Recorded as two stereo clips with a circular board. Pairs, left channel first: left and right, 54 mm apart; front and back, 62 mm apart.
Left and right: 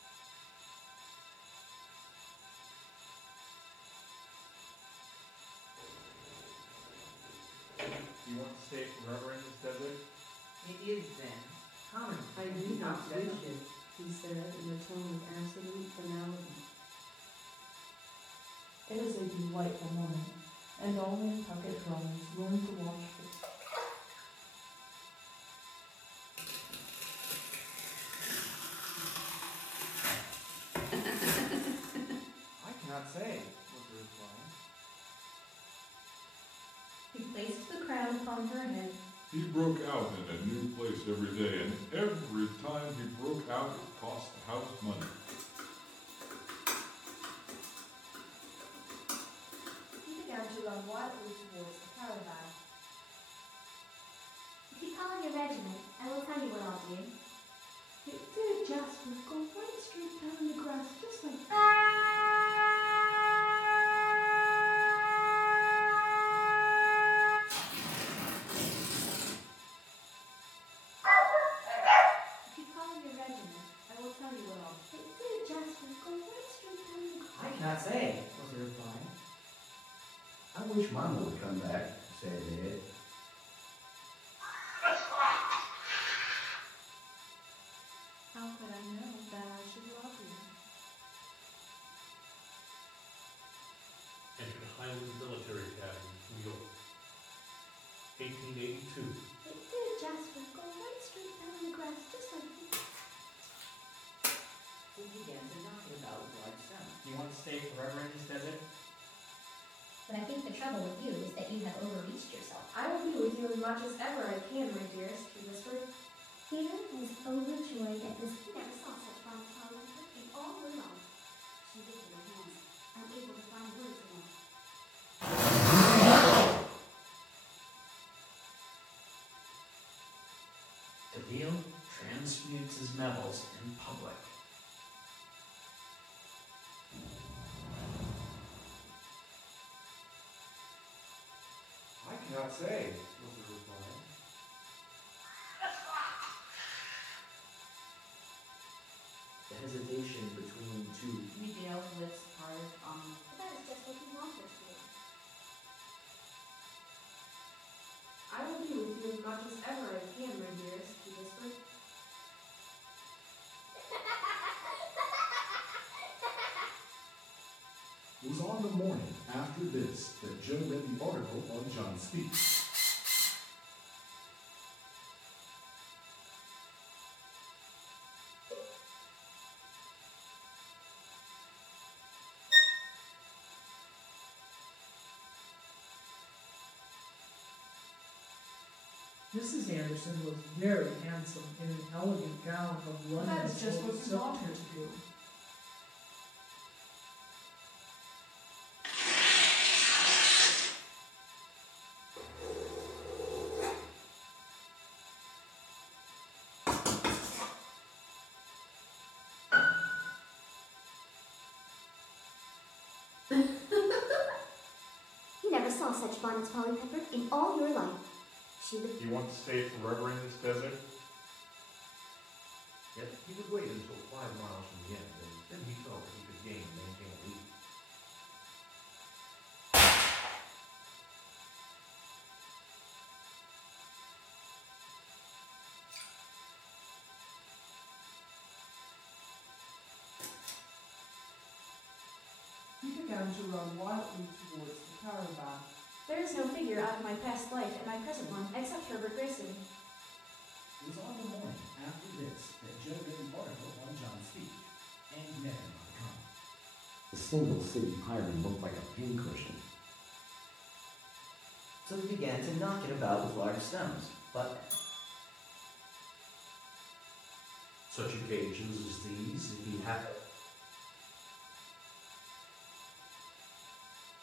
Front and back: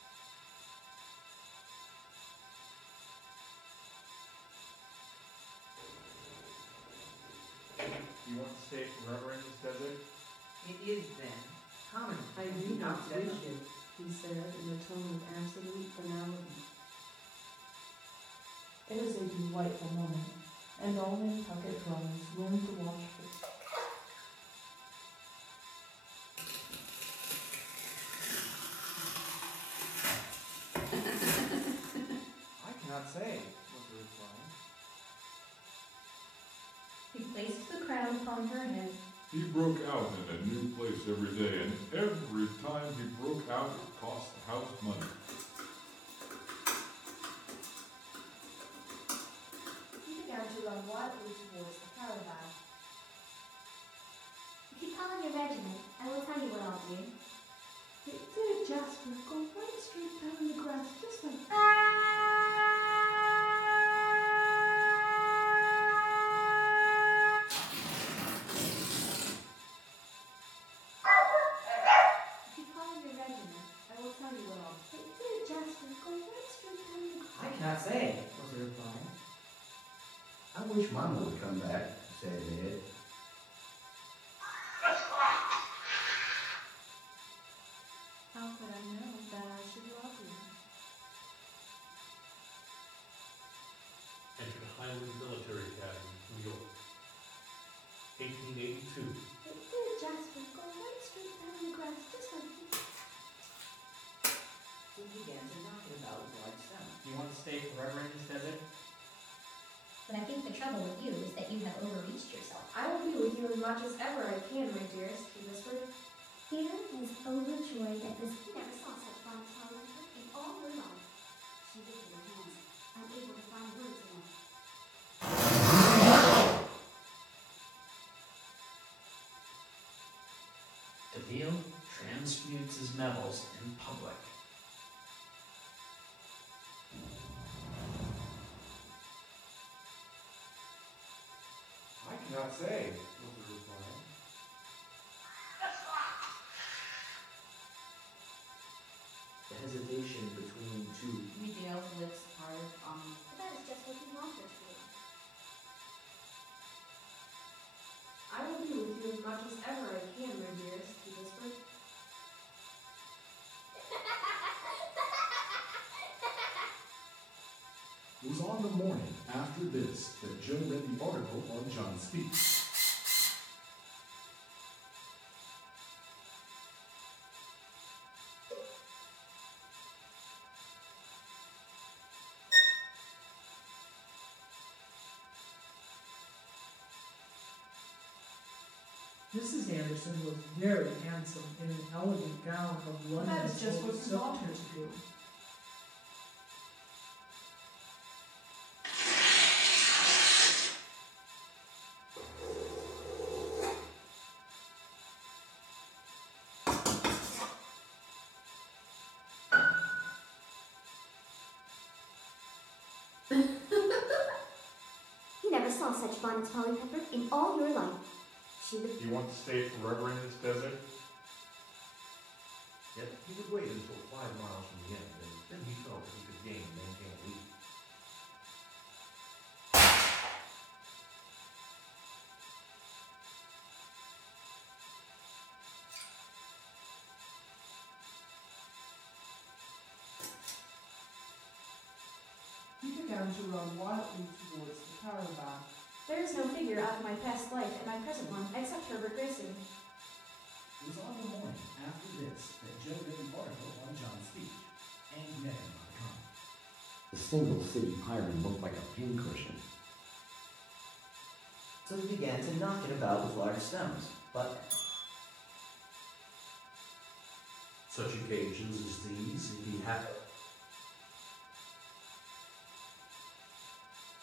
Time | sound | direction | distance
5.8 | a sliding door | 20° right | 1.0 m
8.2 | a man speaking | 50° right | 0.6 m
10.6 | a man speaking | 60° right | 1.0 m
12.4 | a woman speaking | 105° right | 0.9 m
18.9 | a woman speaking | 95° right | 2.0 m
23.3 | a splash | 130° left | 0.7 m
26.4 | tearing paper | 45° left | 0.7 m
30.9 | laughter | 5° right | 0.8 m
32.6 | a man speaking | 45° right | 0.6 m
37.1 | a woman speaking | 45° right | 1.3 m
39.3 | a man speaking | 25° right | 0.6 m
45.0 | typing on a keyboard | 145° right | 0.9 m
50.1 | a woman speaking | 35° right | 1.4 m
54.7 | a woman speaking | 45° right | 2.0 m
58.1 | a woman speaking | 30° right | 1.5 m
61.5 | a trumpet | 130° right | 0.8 m
67.5 | tearing paper | 100° right | 0.9 m
71.0 | a dog barking | 40° right | 1.8 m
72.5 | a woman speaking | 45° right | 1.9 m
74.9 | a woman speaking | 30° right | 1.4 m
77.3 | a man speaking | 80° right | 1.7 m
80.5 | a man speaking | 75° right | 1.9 m
84.4 | a cough | 80° right | 1.6 m
88.3 | a woman speaking | 135° right | 0.6 m
94.4 | a man speaking | 35° right | 1.1 m
99.5 | a woman speaking | 5° left | 0.8 m
102.7 | a splash | 40° right | 0.6 m
104.9 | a man speaking | 35° right | 1.2 m
107.0 | a man speaking | 125° left | 0.6 m
110.1 | a woman speaking | 70° right | 1.6 m
112.7 | a woman speaking | 80° right | 1.1 m
116.5 | a woman speaking | 65° right | 1.5 m
118.5 | a woman speaking | 40° right | 1.6 m
125.2 | a zipper | 95° left | 0.9 m
131.1 | a man speaking | 80° right | 1.6 m
136.9 | a whoosh | 45° left | 1.1 m
142.0 | a man speaking | 70° right | 1.1 m
145.2 | a cough | 125° right | 1.0 m
149.5 | a man speaking | 85° right | 1.3 m
151.3 | a woman speaking | 40° right | 1.6 m
153.3 | a woman speaking | 100° right | 1.1 m
158.3 | a woman speaking | 85° right | 1.4 m
163.7 | laughter | 85° right | 1.6 m
168.2 | a man speaking | 95° right | 1.3 m
172.3 | a drill | 155° left | 0.9 m
178.5 | a cowbell | 65° right | 1.1 m
182.5 | a violin | 25° right | 0.9 m
189.3 | a woman speaking | 55° right | 0.6 m
193.2 | a woman speaking | 45° left | 1.1 m
198.8 | tearing paper | 25° left | 0.7 m
202.2 | keys jangling | 30° left | 0.7 m
206.7 | writing | 95° right | 1.4 m
209.5 | a piano | 40° right | 1.4 m
213.3 | a giggle | 80° right | 1.7 m
215.4 | a woman speaking | 55° left | 0.5 m
219.0 | a man speaking | 65° right | 1.5 m
222.9 | a man speaking | 50° right | 1.6 m
229.7 | a gunshot | 140° right | 0.6 m
235.9 | dripping | 150° left | 1.2 m
240.2 | a camera shutter | 45° left | 0.9 m
242.8 | a woman speaking | 45° right | 1.7 m
246.1 | a woman speaking | 50° right | 1.4 m
250.8 | a man speaking | 50° right | 1.9 m
257.1 | a man speaking | 110° right | 0.5 m
261.9 | a man speaking | 35° left | 0.9 m
264.7 | a bell | 80° right | 1.5 m
267.9 | a man speaking | 20° right | 0.9 m
270.0 | a cowbell | 65° right | 1.3 m